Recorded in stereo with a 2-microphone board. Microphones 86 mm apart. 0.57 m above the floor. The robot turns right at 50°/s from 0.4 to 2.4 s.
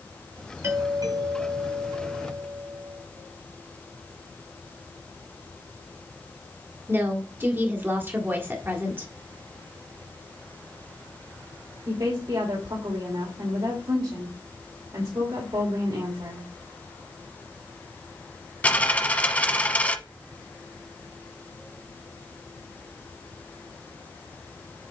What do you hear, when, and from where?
0.6 s a doorbell: 145° right, 2.5 m; by 3.0 s 60° right, 2.5 m
6.9 s a woman speaking: 25° right (ahead or behind), 1.6 m
11.9 s a woman speaking: 60° right (ahead or behind), 2.5 m
18.6 s a dropped coin: 15° left (ahead or behind), 0.9 m